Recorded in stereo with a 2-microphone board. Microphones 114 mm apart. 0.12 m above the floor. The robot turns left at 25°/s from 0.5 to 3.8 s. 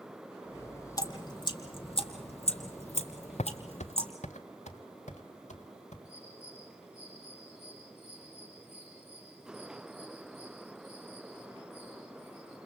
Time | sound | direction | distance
1.0 | dripping | 30° left (ahead or behind) | 2.5 m
3.4 | footsteps | 80° left | 0.6 m
6.0 | a bird | 75° left (ahead or behind) | 9 m